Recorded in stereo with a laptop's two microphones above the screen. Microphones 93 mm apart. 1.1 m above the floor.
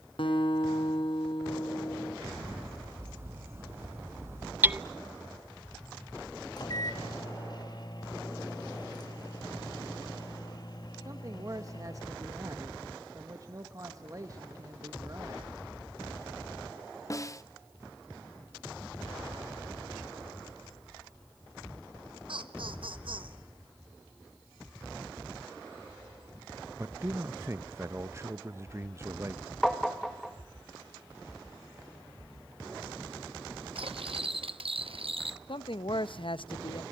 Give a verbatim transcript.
Something worse has to be done, from which no consolation can be derived. But do not think that all children's dreams are right. Something worse has to be done.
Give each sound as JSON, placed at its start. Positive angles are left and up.
{"t": 0.2, "sound": "a guitar", "side_deg": 65, "distance_m": 2.5}
{"t": 2.2, "sound": "a bird", "side_deg": -25, "distance_m": 6.0}
{"t": 4.6, "sound": "hammering", "side_deg": -20, "distance_m": 0.6}
{"t": 6.6, "sound": "a microwave", "side_deg": 45, "distance_m": 1.3}
{"t": 11.1, "sound": "a man speaking", "side_deg": -35, "distance_m": 0.9}
{"t": 17.1, "sound": "a snare drum", "side_deg": 35, "distance_m": 0.7}
{"t": 22.3, "sound": "laughter", "side_deg": -65, "distance_m": 1.5}
{"t": 26.8, "sound": "a man speaking", "side_deg": -30, "distance_m": 0.9}
{"t": 29.6, "sound": "tapping", "side_deg": 0, "distance_m": 1.9}
{"t": 33.8, "sound": "cutlery clinking", "side_deg": -75, "distance_m": 0.8}
{"t": 35.5, "sound": "a man speaking", "side_deg": 65, "distance_m": 0.8}